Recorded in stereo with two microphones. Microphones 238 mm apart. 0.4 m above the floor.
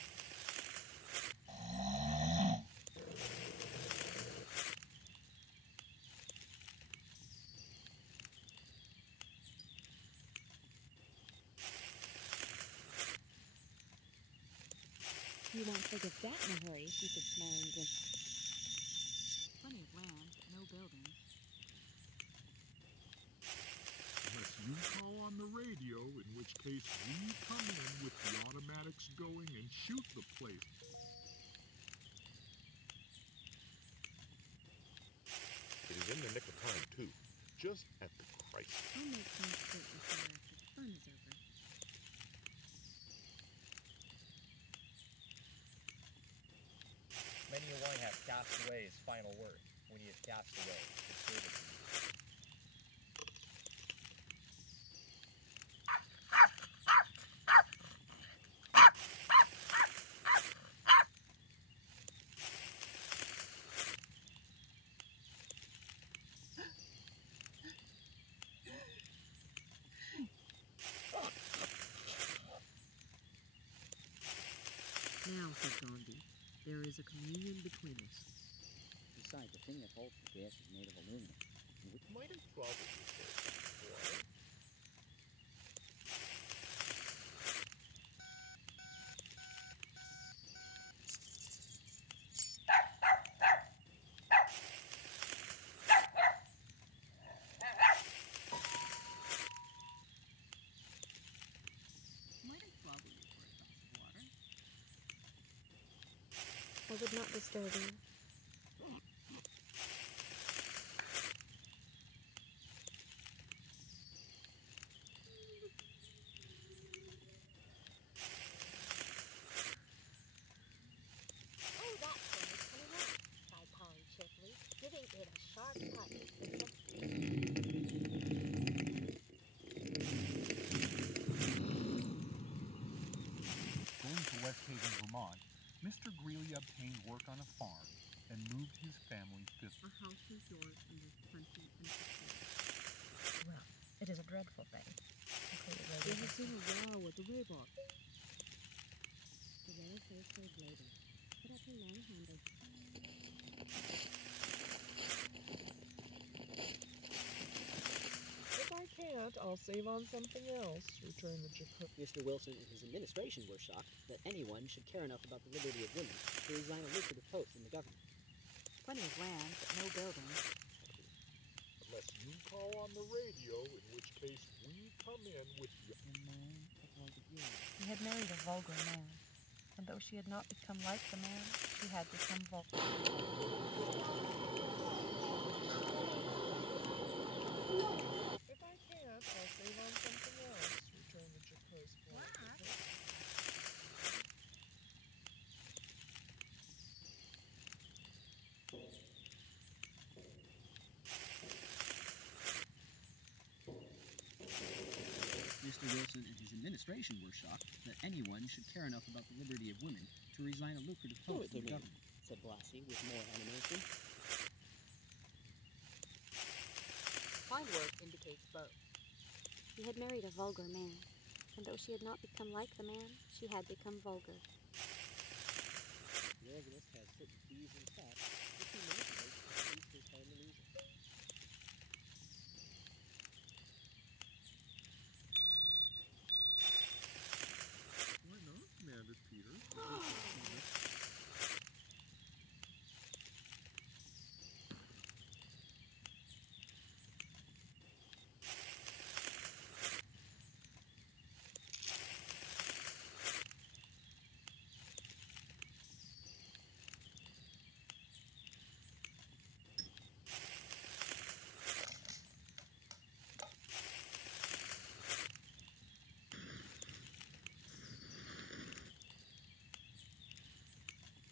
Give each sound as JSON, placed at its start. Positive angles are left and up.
{"t": 1.5, "sound": "snoring", "side_deg": -30}
{"t": 3.0, "sound": "boiling", "side_deg": 60}
{"t": 9.6, "sound": "a squeak", "side_deg": 55}
{"t": 15.5, "sound": "a woman speaking", "side_deg": -25}
{"t": 16.9, "sound": "a bell", "side_deg": 0}
{"t": 19.6, "sound": "a woman speaking", "side_deg": 20}
{"t": 24.2, "sound": "a man speaking", "side_deg": -75}
{"t": 30.8, "sound": "a ringtone", "side_deg": -85}
{"t": 35.9, "sound": "a man speaking", "side_deg": 35}
{"t": 38.9, "sound": "a woman speaking", "side_deg": -70}
{"t": 47.5, "sound": "a man speaking", "side_deg": -40}
{"t": 53.1, "sound": "a crack", "side_deg": 85}
{"t": 55.9, "sound": "a dog barking", "side_deg": 75}
{"t": 66.6, "sound": "a gasp", "side_deg": -40}
{"t": 71.1, "sound": "a zipper", "side_deg": -25}
{"t": 75.2, "sound": "a woman speaking", "side_deg": 65}
{"t": 79.2, "sound": "a man speaking", "side_deg": 40}
{"t": 82.1, "sound": "a man speaking", "side_deg": -40}
{"t": 88.2, "sound": "an alarm clock", "side_deg": 60}
{"t": 91.1, "sound": "keys jangling", "side_deg": -15}
{"t": 92.7, "sound": "a dog barking", "side_deg": 45}
{"t": 98.5, "sound": "a piano", "side_deg": 30}
{"t": 102.4, "sound": "a man speaking", "side_deg": -55}
{"t": 106.9, "sound": "a woman speaking", "side_deg": -10}
{"t": 108.8, "sound": "a zipper", "side_deg": 80}
{"t": 111.0, "sound": "a clap", "side_deg": -60}
{"t": 115.3, "sound": "laughter", "side_deg": -65}
{"t": 121.8, "sound": "a woman speaking", "side_deg": 20}
{"t": 125.8, "sound": "dripping", "side_deg": -40}
{"t": 131.3, "sound": "breathing", "side_deg": 25}
{"t": 134.0, "sound": "a man speaking", "side_deg": -10}
{"t": 139.8, "sound": "a woman speaking", "side_deg": 75}
{"t": 143.4, "sound": "a woman speaking", "side_deg": 60}
{"t": 146.1, "sound": "a woman speaking", "side_deg": 85}
{"t": 147.8, "sound": "a cowbell", "side_deg": -20}
{"t": 149.7, "sound": "a woman speaking", "side_deg": -65}
{"t": 152.6, "sound": "tearing paper", "side_deg": -20}
{"t": 158.6, "sound": "a woman speaking", "side_deg": -30}
{"t": 162.0, "sound": "a man speaking", "side_deg": -30}
{"t": 168.8, "sound": "a woman speaking", "side_deg": 15}
{"t": 171.8, "sound": "a man speaking", "side_deg": 30}
{"t": 176.0, "sound": "a woman speaking", "side_deg": 35}
{"t": 177.8, "sound": "a woman speaking", "side_deg": 5}
{"t": 182.7, "sound": "an alarm", "side_deg": -20}
{"t": 188.5, "sound": "a woman speaking", "side_deg": 35}
{"t": 192.1, "sound": "a woman speaking", "side_deg": -55}
{"t": 198.7, "sound": "tapping", "side_deg": 25}
{"t": 205.6, "sound": "a man speaking", "side_deg": 50}
{"t": 211.3, "sound": "a woman speaking", "side_deg": 25}
{"t": 217.5, "sound": "a woman speaking", "side_deg": 15}
{"t": 219.8, "sound": "a woman speaking", "side_deg": 20}
{"t": 226.4, "sound": "a man speaking", "side_deg": -35}
{"t": 230.8, "sound": "a cowbell", "side_deg": -80}
{"t": 235.3, "sound": "a fire alarm", "side_deg": -45}
{"t": 238.2, "sound": "a man speaking", "side_deg": -60}
{"t": 239.6, "sound": "a gasp", "side_deg": -10}
{"t": 244.7, "sound": "a thud", "side_deg": -85}
{"t": 251.7, "sound": "crumpling", "side_deg": -25}
{"t": 259.8, "sound": "a squeak", "side_deg": -60}
{"t": 261.8, "sound": "crushing", "side_deg": -15}
{"t": 266.3, "sound": "tearing paper", "side_deg": -55}